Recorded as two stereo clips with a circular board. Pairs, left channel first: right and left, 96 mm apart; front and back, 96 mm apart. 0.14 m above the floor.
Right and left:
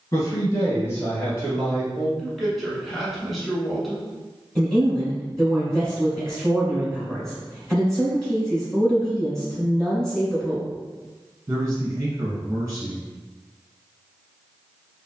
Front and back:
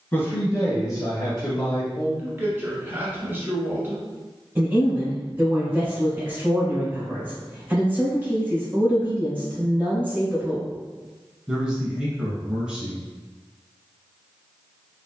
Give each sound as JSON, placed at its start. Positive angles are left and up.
{"t": 0.1, "sound": "a man speaking", "azimuth_deg": -60, "distance_m": 1.5}
{"t": 2.2, "sound": "a man speaking", "azimuth_deg": 180, "distance_m": 1.0}
{"t": 4.5, "sound": "a woman speaking", "azimuth_deg": -160, "distance_m": 1.6}
{"t": 11.5, "sound": "a man speaking", "azimuth_deg": 100, "distance_m": 1.1}